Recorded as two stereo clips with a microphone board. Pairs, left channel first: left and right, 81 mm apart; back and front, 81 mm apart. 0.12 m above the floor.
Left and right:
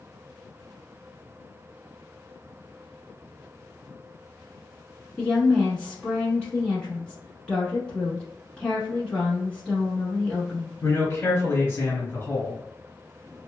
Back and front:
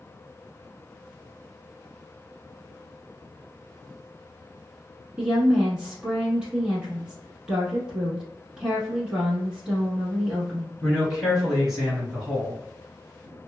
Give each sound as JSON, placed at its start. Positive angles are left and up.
{"t": 5.2, "sound": "a woman speaking", "azimuth_deg": 50, "distance_m": 1.1}
{"t": 10.8, "sound": "a man speaking", "azimuth_deg": 80, "distance_m": 1.9}